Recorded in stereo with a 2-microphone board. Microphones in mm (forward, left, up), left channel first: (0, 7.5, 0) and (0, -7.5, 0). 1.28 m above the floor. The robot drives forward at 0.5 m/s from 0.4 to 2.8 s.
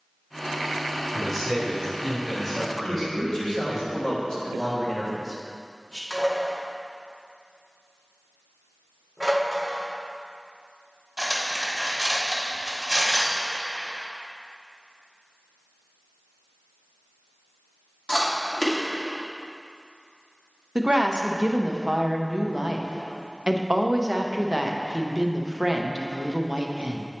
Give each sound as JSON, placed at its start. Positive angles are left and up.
{"t": 1.1, "sound": "a man speaking", "side_deg": 20, "distance_m": 2.5}
{"t": 2.8, "sound": "a man speaking", "side_deg": 60, "distance_m": 1.2}
{"t": 6.1, "sound": "dishes clattering", "side_deg": -5, "distance_m": 1.7}
{"t": 11.2, "sound": "cutlery clinking", "side_deg": -25, "distance_m": 1.6}
{"t": 18.1, "sound": "chewing", "side_deg": 65, "distance_m": 2.5}
{"t": 20.8, "sound": "a woman speaking", "side_deg": -55, "distance_m": 0.6}